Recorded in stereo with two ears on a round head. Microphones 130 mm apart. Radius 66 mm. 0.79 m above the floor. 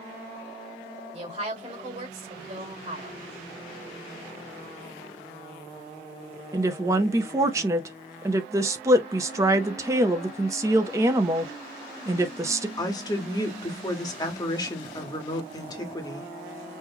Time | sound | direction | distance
1.1 | a woman speaking | 45° right (ahead or behind) | 3 m
6.5 | a woman speaking | 20° right (ahead or behind) | 0.7 m
12.8 | a woman speaking | 30° left (ahead or behind) | 1.4 m